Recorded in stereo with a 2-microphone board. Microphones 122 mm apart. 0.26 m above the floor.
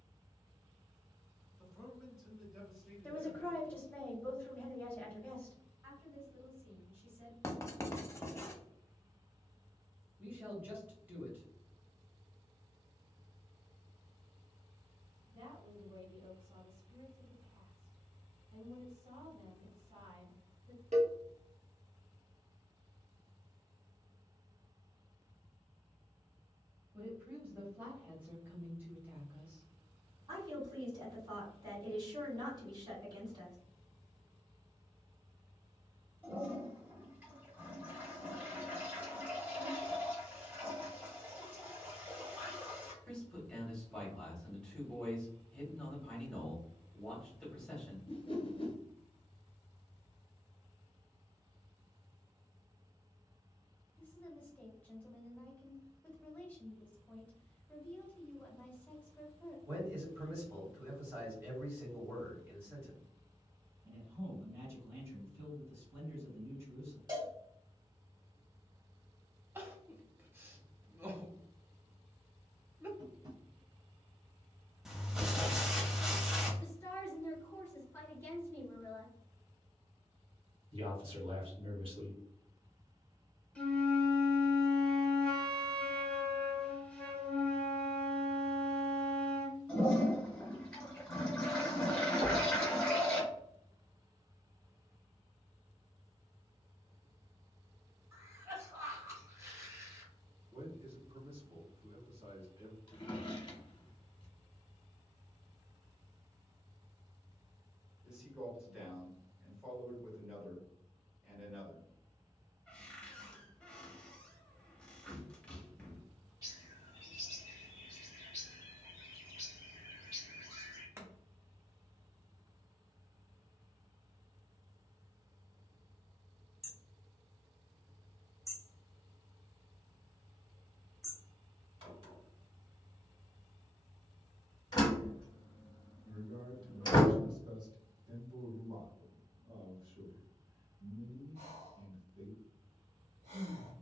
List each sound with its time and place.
1.6 s a man speaking: centre (ahead or behind), 1.0 m
3.0 s a woman speaking: 15° left (ahead or behind), 1.3 m
5.8 s a woman speaking: 20° right (ahead or behind), 1.7 m
7.4 s writing: 25° left (ahead or behind), 0.5 m
10.2 s a man speaking: 15° right (ahead or behind), 0.9 m
15.3 s a woman speaking: 45° right (ahead or behind), 2.0 m
20.9 s a cowbell: 75° right (ahead or behind), 1.0 m
26.9 s a woman speaking: 15° right (ahead or behind), 1.0 m
30.3 s a woman speaking: 40° right (ahead or behind), 2.0 m
36.2 s a toilet flushing: 15° right (ahead or behind), 1.5 m
43.0 s a man speaking: 5° left (ahead or behind), 1.3 m
48.1 s a whoosh: 45° left (ahead or behind), 0.6 m
54.0 s a woman speaking: 15° left (ahead or behind), 0.9 m
59.7 s a man speaking: 20° right (ahead or behind), 1.6 m
63.8 s a man speaking: 25° right (ahead or behind), 1.9 m
67.1 s a cowbell: 35° right (ahead or behind), 1.4 m
69.5 s crying: 20° right (ahead or behind), 0.6 m
73.0 s tapping: 40° right (ahead or behind), 1.0 m
74.8 s crumpling: 5° right (ahead or behind), 0.7 m
76.6 s a woman speaking: 25° left (ahead or behind), 1.2 m
80.7 s a man speaking: 50° right (ahead or behind), 1.8 m
83.5 s a flute: 10° left (ahead or behind), 0.9 m
89.7 s a toilet flushing: 10° left (ahead or behind), 1.8 m
92.2 s knocking: 40° right (ahead or behind), 1.6 m
98.1 s a cough: 25° right (ahead or behind), 0.9 m
100.5 s a man speaking: 45° right (ahead or behind), 1.4 m
102.9 s a drawer: 45° left (ahead or behind), 0.8 m
108.0 s a man speaking: 5° right (ahead or behind), 1.4 m
112.7 s a cupboard door: 10° left (ahead or behind), 0.7 m
116.4 s a bird: 30° right (ahead or behind), 1.5 m
121.0 s chopping: 20° right (ahead or behind), 0.6 m
126.6 s hammering: centre (ahead or behind), 0.9 m
131.8 s a crack: 50° right (ahead or behind), 1.9 m
134.7 s a door slam: 35° left (ahead or behind), 0.8 m
136.1 s a man speaking: 35° right (ahead or behind), 1.3 m
141.3 s breathing: 75° right (ahead or behind), 1.3 m